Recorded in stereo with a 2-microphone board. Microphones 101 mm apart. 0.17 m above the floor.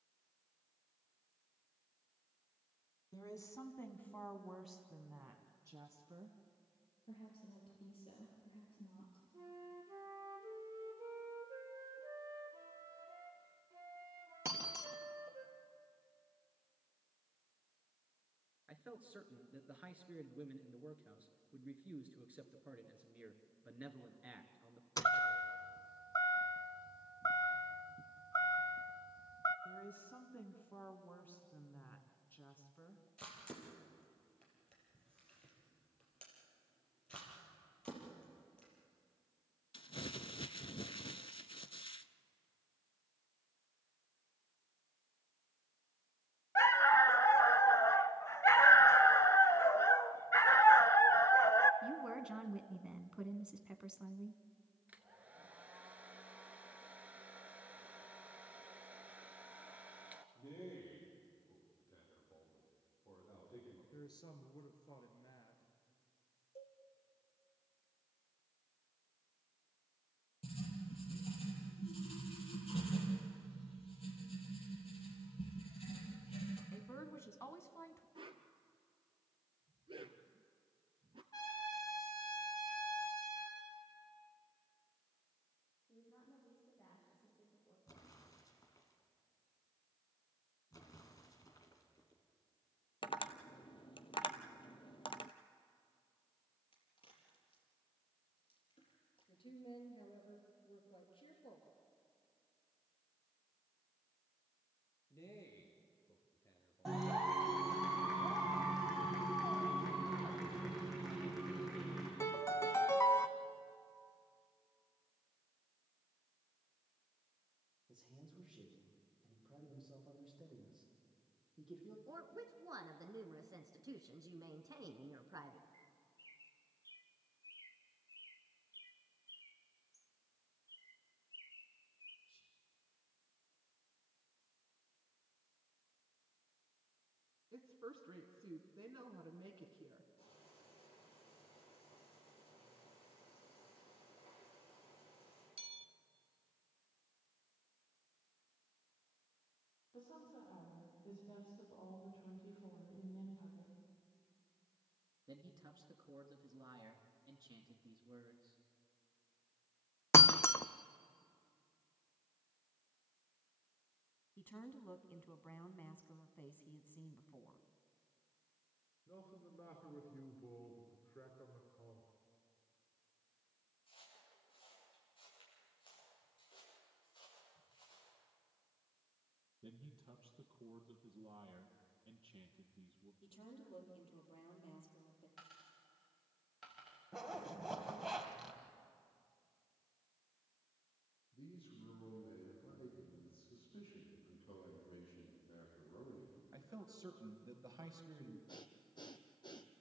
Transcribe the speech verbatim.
There is something far worse than that, Jasper. I felt certain that the high spirited women in the workhouse would refuse to accept the pardon as a mere benevolent act on the. There is something far worse than that, Jasper. You were John Whitney then, put in Missus Pepper slyly. Nay, quoth the Tanner baldly, for now take him up. There are some who would have thought him mad. A bird which is always flying toward. He was not in the least abashed as he stood before her. The two men, however, were quite cheerful. Nay, quoth the Tanner baldly. His hands were shaking, and he prided himself on their steadiness. He could feel. Or which one of the numerous institutions you maintain in your private. It's first-rate soup. They know how to make it here. The sunset hour is best of all the twenty-four in the empire. Then he touched the chords of his lyre and chanted these words. He turned to look into a brown mask of a face he had seen before. Nothing the matter with you, Bo, but the crack on the conch. Then he touched the chords of his lyre and chanted these words. He turned to look into a brown mask of a face. These rural men eyed him with suspicion until I mentioned macaroni. I felt certain that the high-spirited.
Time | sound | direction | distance
3.1 | a woman speaking | 40° left (ahead or behind) | 2.0 m
7.1 | a woman speaking | 65° left (ahead or behind) | 4 m
9.3 | a flute | 35° right (ahead or behind) | 2 m
14.4 | breaking glass | 30° right (ahead or behind) | 2.5 m
18.7 | a man speaking | 15° right (ahead or behind) | 2 m
25.0 | a chime | 35° left (ahead or behind) | 1.0 m
29.6 | a woman speaking | 20° left (ahead or behind) | 2 m
33.2 | a camera shutter | 10° left (ahead or behind) | 5 m
39.7 | crumpling | 60° left (ahead or behind) | 0.6 m
46.5 | a dog barking | 30° left (ahead or behind) | 0.6 m
51.8 | a woman speaking | 10° right (ahead or behind) | 1.2 m
54.9 | a hair dryer | 15° right (ahead or behind) | 1.0 m
60.4 | a man speaking | 30° left (ahead or behind) | 8 m
63.9 | a man speaking | 45° left (ahead or behind) | 2 m
66.5 | a cowbell | 80° left | 3 m
70.4 | writing | 75° left (ahead or behind) | 4.5 m
76.7 | a woman speaking | 25° left (ahead or behind) | 1.3 m
78.2 | a whoosh | 60° right (ahead or behind) | 1.0 m
81.3 | a trumpet | 40° left (ahead or behind) | 9 m
85.9 | a woman speaking | 25° left (ahead or behind) | 8 m
87.9 | an explosion | 35° left (ahead or behind) | 2 m
93.0 | tapping | 60° left (ahead or behind) | 0.7 m
96.7 | a crack | 65° left (ahead or behind) | 4 m
99.3 | a woman speaking | 60° left (ahead or behind) | 4 m
105.1 | a man speaking | 30° left (ahead or behind) | 3.5 m
106.8 | a clap | 5° right (ahead or behind) | 6.5 m
112.2 | a piano | 30° left (ahead or behind) | 1.0 m
117.9 | a man speaking | 5° right (ahead or behind) | 6 m
122.1 | a woman speaking | 40° right (ahead or behind) | 1.7 m
125.7 | a bird | 35° left (ahead or behind) | 0.7 m
132.3 | whispering | 70° left (ahead or behind) | 3.5 m
137.5 | a woman speaking | 45° right (ahead or behind) | 1.6 m
140.2 | boiling | 75° left (ahead or behind) | 8.5 m
145.6 | a bell | 70° right (ahead or behind) | 0.7 m
149.9 | a woman speaking | 50° left (ahead or behind) | 9.5 m
155.3 | a man speaking | 40° right (ahead or behind) | 2.5 m
160.1 | breaking glass | 25° left (ahead or behind) | 0.7 m
164.4 | a woman speaking | 20° left (ahead or behind) | 1.0 m
169.1 | a man speaking | 25° left (ahead or behind) | 3 m
173.9 | footsteps | 60° left (ahead or behind) | 9 m
179.6 | a man speaking | 55° right (ahead or behind) | 1.7 m
183.2 | a woman speaking | 70° left (ahead or behind) | 4.5 m
185.4 | a dropped coin | centre (ahead or behind) | 6 m
187.1 | a zipper | 5° right (ahead or behind) | 3 m
191.3 | a man speaking | 65° left (ahead or behind) | 9 m
196.5 | a man speaking | 40° right (ahead or behind) | 3 m
198.5 | breathing | 50° left (ahead or behind) | 1.2 m